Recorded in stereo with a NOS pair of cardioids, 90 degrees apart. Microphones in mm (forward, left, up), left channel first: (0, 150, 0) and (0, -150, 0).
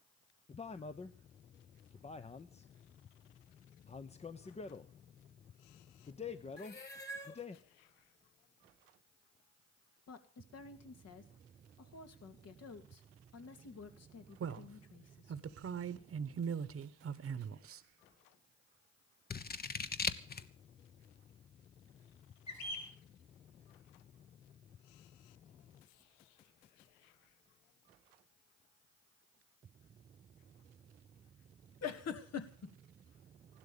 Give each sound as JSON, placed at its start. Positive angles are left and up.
{"t": 0.5, "sound": "a man speaking", "azimuth_deg": 20, "distance_m": 0.9}
{"t": 6.6, "sound": "a cat meowing", "azimuth_deg": 35, "distance_m": 3.5}
{"t": 10.1, "sound": "a woman speaking", "azimuth_deg": 55, "distance_m": 2.5}
{"t": 14.4, "sound": "a man speaking", "azimuth_deg": -50, "distance_m": 1.2}
{"t": 19.3, "sound": "scissors", "azimuth_deg": 30, "distance_m": 1.2}
{"t": 22.5, "sound": "a bird", "azimuth_deg": 65, "distance_m": 8.0}
{"t": 31.8, "sound": "a giggle", "azimuth_deg": 60, "distance_m": 1.7}